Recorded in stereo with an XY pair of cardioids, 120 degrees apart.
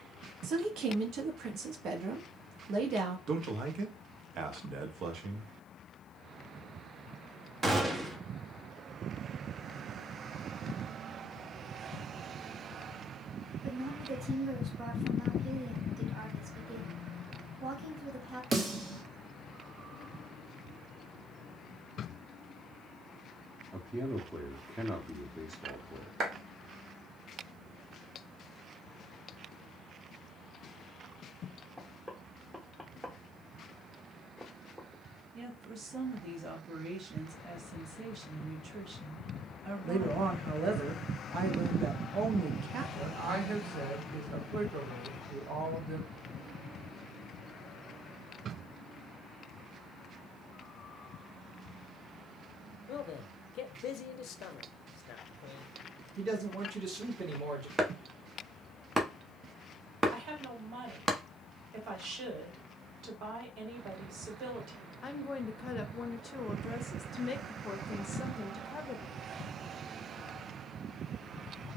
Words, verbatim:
So he came into the prince's bedroom, lay down. Don't you like it? Asked Ned, flushing. But none of the timbers brought from Mount Ilium did Argus begin. Walking through the path. A piano player cannot be a baseball player. Yet for some of these operations as sensation and nutrition. Later on, however, I learned that only Catholic what I have said is applicable to all of them. Well then, get busy in his stomach, snapped the Queen. He doesn't want you to sleep anymore. I have no money, if I should, to buy anybody's civility. I'm going to cut up one or two old dresses to make the poor thing something to cover them.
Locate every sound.
0.4 s a woman speaking: 65° right, 0.8 m
3.3 s a man speaking: 60° right, 0.8 m
7.6 s a gunshot: 20° right, 0.6 m
13.6 s a woman speaking: 60° right, 1.3 m
18.5 s a snare drum: 45° right, 1.1 m
23.7 s a man speaking: 10° right, 0.8 m
26.2 s a clap: 60° right, 1.0 m
31.8 s knocking: 5° right, 0.9 m
35.3 s a woman speaking: 45° right, 0.8 m
39.8 s a woman speaking: 60° right, 0.6 m
42.9 s a man speaking: 70° right, 1.4 m
52.9 s a man speaking: 70° left, 0.6 m
56.2 s a man speaking: 70° right, 1.5 m
57.8 s chopping: 20° right, 0.6 m
60.1 s a woman speaking: 65° right, 1.3 m
65.0 s a woman speaking: 30° left, 0.6 m